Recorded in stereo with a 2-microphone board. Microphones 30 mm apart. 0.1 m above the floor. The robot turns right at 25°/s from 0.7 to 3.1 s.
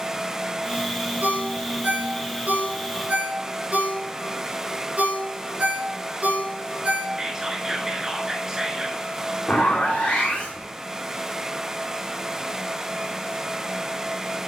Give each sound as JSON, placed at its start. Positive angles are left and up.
{"t": 1.2, "sound": "a ringtone", "side_deg": -65, "distance_m": 2.5}
{"t": 7.2, "sound": "whispering", "side_deg": -20, "distance_m": 1.1}
{"t": 9.5, "sound": "a zipper", "side_deg": 55, "distance_m": 2.5}